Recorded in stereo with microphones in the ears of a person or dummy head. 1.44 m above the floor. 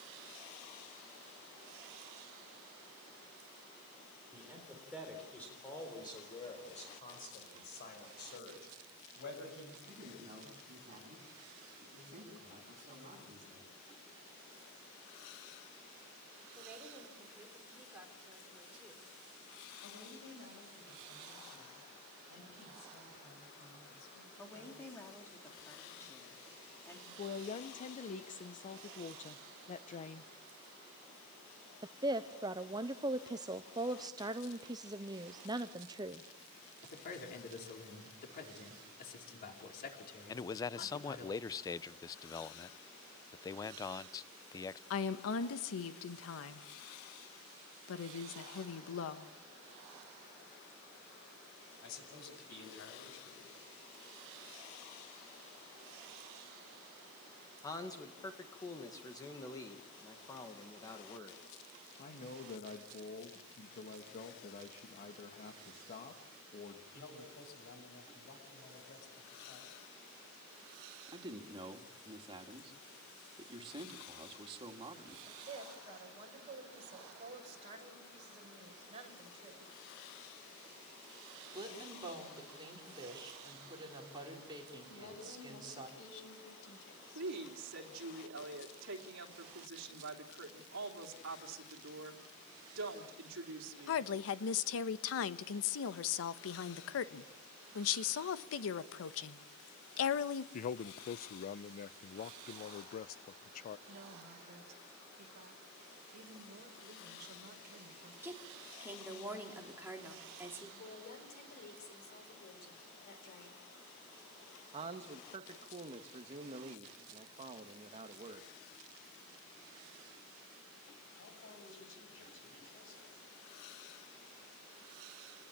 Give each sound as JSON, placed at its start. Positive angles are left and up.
{"t": 4.3, "sound": "a man speaking", "side_deg": -15, "distance_m": 4.5}
{"t": 9.8, "sound": "a man speaking", "side_deg": -35, "distance_m": 9.5}
{"t": 16.6, "sound": "a woman speaking", "side_deg": -10, "distance_m": 5.5}
{"t": 19.8, "sound": "a woman speaking", "side_deg": 80, "distance_m": 7.0}
{"t": 24.4, "sound": "a woman speaking", "side_deg": 15, "distance_m": 3.0}
{"t": 27.2, "sound": "a woman speaking", "side_deg": 35, "distance_m": 0.8}
{"t": 31.8, "sound": "a woman speaking", "side_deg": -20, "distance_m": 0.8}
{"t": 36.8, "sound": "a man speaking", "side_deg": 55, "distance_m": 5.0}
{"t": 40.3, "sound": "a man speaking", "side_deg": 20, "distance_m": 0.7}
{"t": 44.9, "sound": "a woman speaking", "side_deg": 80, "distance_m": 1.4}
{"t": 51.8, "sound": "a man speaking", "side_deg": 85, "distance_m": 7.5}
{"t": 57.6, "sound": "a man speaking", "side_deg": 20, "distance_m": 1.9}
{"t": 62.0, "sound": "a man speaking", "side_deg": 40, "distance_m": 1.8}
{"t": 66.9, "sound": "a man speaking", "side_deg": 65, "distance_m": 8.0}
{"t": 71.1, "sound": "a man speaking", "side_deg": -30, "distance_m": 2.0}
{"t": 75.3, "sound": "a woman speaking", "side_deg": -35, "distance_m": 6.0}
{"t": 81.5, "sound": "a woman speaking", "side_deg": -25, "distance_m": 5.0}
{"t": 84.9, "sound": "a woman speaking", "side_deg": 70, "distance_m": 7.0}
{"t": 87.2, "sound": "a woman speaking", "side_deg": -70, "distance_m": 3.5}
{"t": 93.9, "sound": "a woman speaking", "side_deg": 75, "distance_m": 1.2}
{"t": 100.5, "sound": "a man speaking", "side_deg": 45, "distance_m": 0.6}
{"t": 103.9, "sound": "a woman speaking", "side_deg": -45, "distance_m": 4.0}
{"t": 108.2, "sound": "a woman speaking", "side_deg": -10, "distance_m": 3.0}
{"t": 110.8, "sound": "a woman speaking", "side_deg": 45, "distance_m": 5.0}
{"t": 114.7, "sound": "a man speaking", "side_deg": -30, "distance_m": 1.3}
{"t": 121.2, "sound": "a man speaking", "side_deg": 65, "distance_m": 9.5}